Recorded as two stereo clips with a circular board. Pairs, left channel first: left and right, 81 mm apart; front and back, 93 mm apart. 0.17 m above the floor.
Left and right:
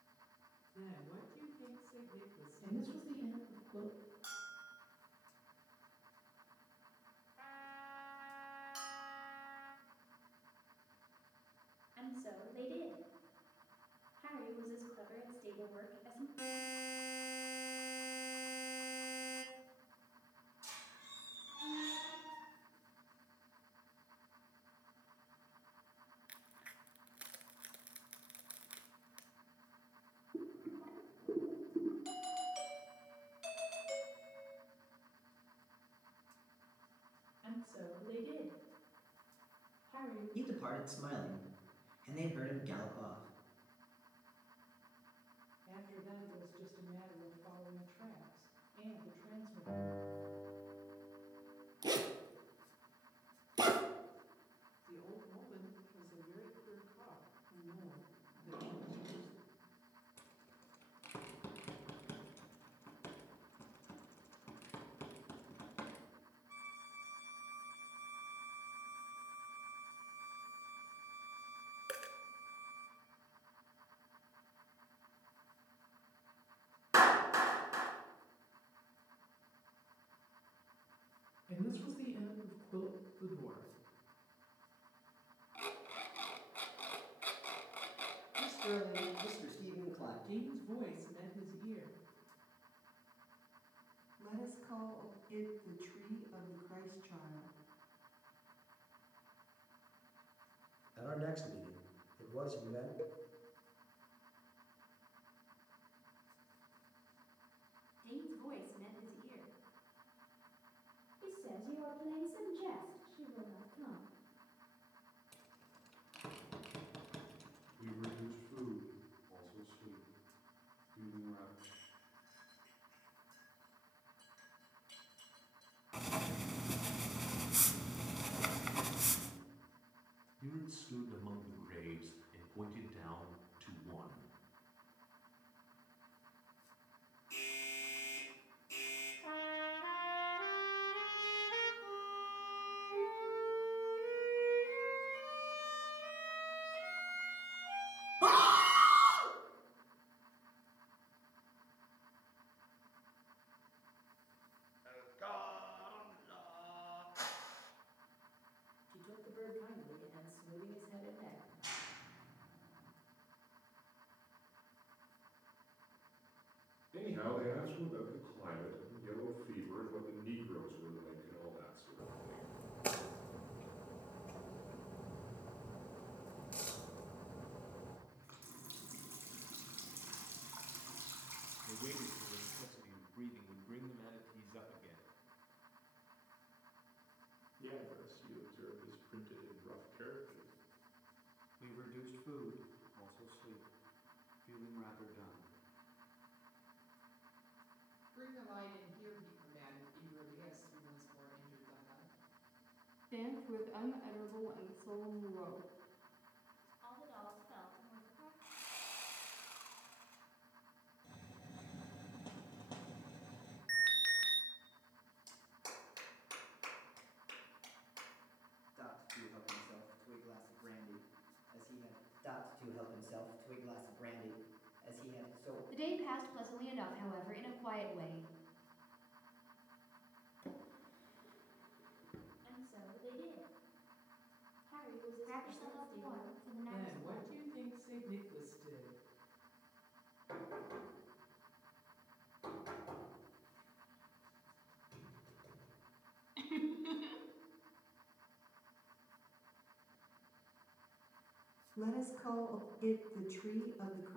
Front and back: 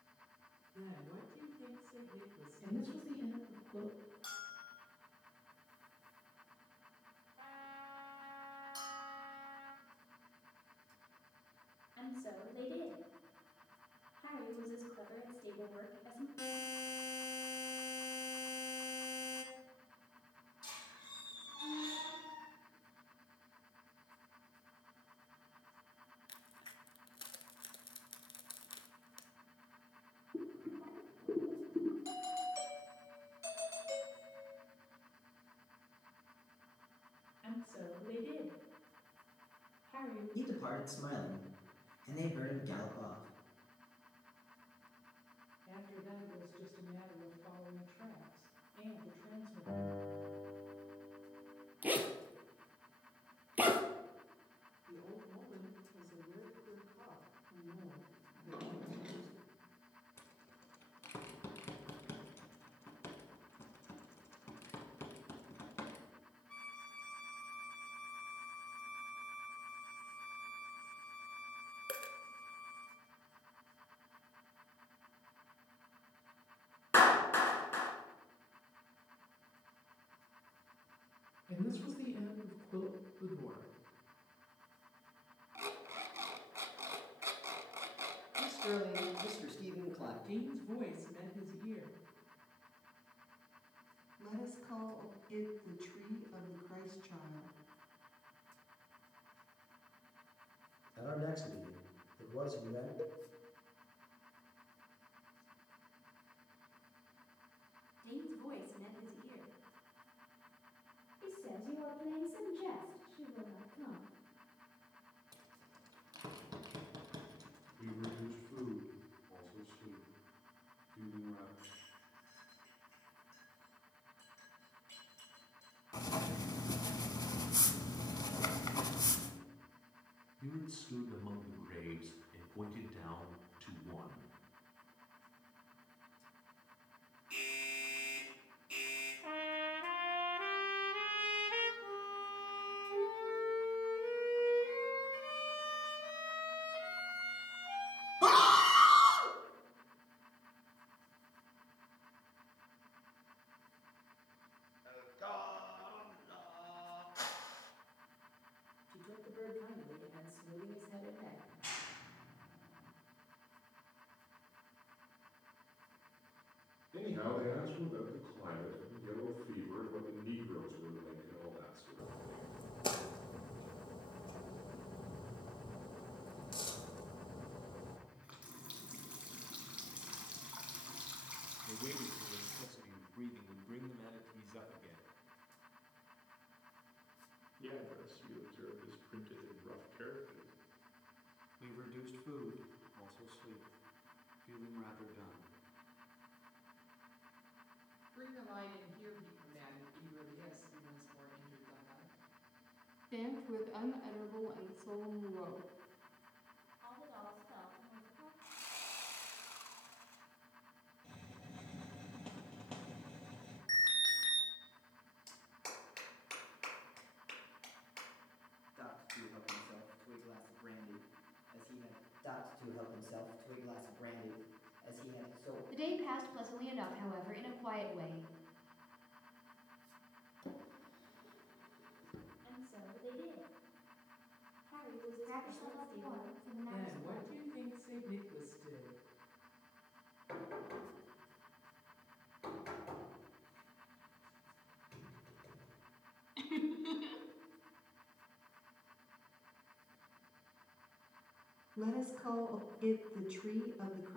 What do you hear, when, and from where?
0.7 s a woman speaking: 130° left, 1.6 m
2.6 s a woman speaking: 105° right, 3 m
4.2 s a bell: 30° right, 2.5 m
7.4 s a trumpet: 165° right, 1.7 m
8.8 s a bell: 170° right, 2.5 m
12.0 s a woman speaking: 40° right, 2.5 m
16.4 s a buzzer: 50° left, 1.0 m
20.6 s a squeak: 40° right, 4 m
26.3 s a crack: 20° right, 0.5 m
30.3 s boiling: 135° right, 0.7 m
32.0 s a doorbell: 165° right, 1.8 m
37.4 s a woman speaking: 75° right, 3 m
40.4 s a man speaking: 15° right, 1.4 m
45.7 s a woman speaking: 80° right, 2 m
49.7 s a guitar: 145° left, 1.9 m
51.8 s a zipper: 110° right, 0.8 m
54.9 s a woman speaking: 160° left, 2.0 m
58.4 s a drawer: 100° right, 1.0 m
60.2 s a rattle: 50° left, 0.9 m
66.5 s a violin: 70° right, 0.9 m
71.9 s a dropped coin: 10° right, 0.5 m
76.9 s a clap: 55° right, 1.7 m
81.5 s a woman speaking: 45° left, 1.9 m
85.5 s an alarm clock: 145° left, 0.5 m
88.4 s a man speaking: 95° left, 1.6 m
90.2 s a woman speaking: 90° right, 3.5 m
94.2 s a woman speaking: 70° right, 1.6 m
101.0 s a man speaking: 10° left, 1.9 m
103.0 s a cowbell: 145° left, 0.6 m
108.0 s a woman speaking: 45° left, 1.7 m
111.2 s a woman speaking: 80° right, 3 m
115.3 s a rattle: 175° left, 1.1 m
117.8 s a man speaking: 80° right, 3.5 m
121.6 s a clink: 60° right, 3.5 m
125.9 s writing: straight ahead, 0.5 m
130.4 s a man speaking: 55° right, 1.0 m
137.3 s an alarm: 110° left, 1.7 m
139.2 s a trumpet: 110° left, 0.6 m
141.8 s a violin: 40° right, 4 m
148.2 s a scream: 80° right, 1.1 m
154.8 s singing: 25° left, 1.0 m
157.2 s a whoosh: 50° left, 0.5 m
158.9 s a man speaking: 50° left, 2.0 m
161.5 s a clap: 70° right, 4 m
166.9 s a man speaking: 140° right, 2 m
172.0 s a splash: 20° left, 0.9 m
178.1 s a running tap: 115° right, 1.1 m
181.7 s a man speaking: 105° right, 1.0 m
187.6 s a man speaking: 100° right, 1.9 m
191.6 s a man speaking: 85° left, 1.1 m
198.2 s a woman speaking: 105° right, 2.5 m
203.1 s a woman speaking: 90° right, 1.2 m
206.8 s a woman speaking: 175° left, 1.2 m
208.4 s sawing: 45° left, 0.8 m
211.0 s a hiss: 80° left, 1.2 m
213.7 s an alarm: 15° left, 1.3 m
215.3 s a clap: 85° right, 3.5 m
218.8 s a man speaking: 110° right, 2.0 m
222.2 s a man speaking: 35° right, 3 m
225.7 s a woman speaking: 125° left, 1.2 m
230.4 s a drawer: 30° left, 0.9 m
232.4 s a woman speaking: 60° right, 4 m
235.3 s a woman speaking: 160° right, 1.9 m
236.7 s a woman speaking: 60° right, 2.5 m
240.3 s knocking: 90° right, 3 m
246.4 s laughter: 80° right, 1.0 m
251.8 s a woman speaking: 110° left, 1.2 m